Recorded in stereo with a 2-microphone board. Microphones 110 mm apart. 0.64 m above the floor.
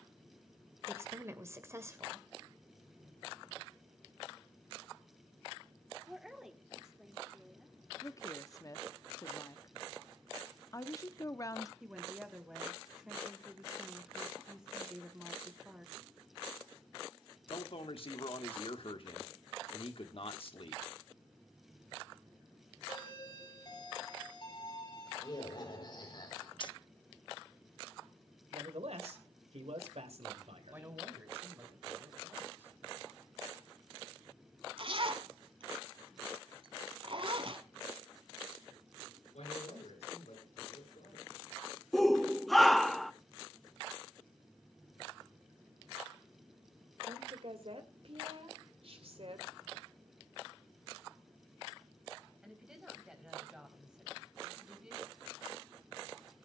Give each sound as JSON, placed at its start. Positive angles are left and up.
{"t": 0.9, "sound": "a woman speaking", "side_deg": -25, "distance_m": 2.0}
{"t": 6.1, "sound": "a woman speaking", "side_deg": -5, "distance_m": 1.4}
{"t": 8.0, "sound": "a woman speaking", "side_deg": 30, "distance_m": 0.8}
{"t": 11.8, "sound": "a woman speaking", "side_deg": -10, "distance_m": 2.0}
{"t": 17.5, "sound": "a man speaking", "side_deg": 55, "distance_m": 1.4}
{"t": 22.9, "sound": "a doorbell", "side_deg": 45, "distance_m": 3.0}
{"t": 26.6, "sound": "keys jangling", "side_deg": 45, "distance_m": 0.5}
{"t": 28.5, "sound": "a man speaking", "side_deg": -70, "distance_m": 2.5}
{"t": 30.7, "sound": "a man speaking", "side_deg": -20, "distance_m": 3.0}
{"t": 34.8, "sound": "a zipper", "side_deg": -55, "distance_m": 1.1}
{"t": 39.3, "sound": "a man speaking", "side_deg": 85, "distance_m": 8.5}
{"t": 41.9, "sound": "a shout", "side_deg": 0, "distance_m": 0.5}
{"t": 47.1, "sound": "a woman speaking", "side_deg": -60, "distance_m": 2.5}
{"t": 52.4, "sound": "a woman speaking", "side_deg": -5, "distance_m": 4.0}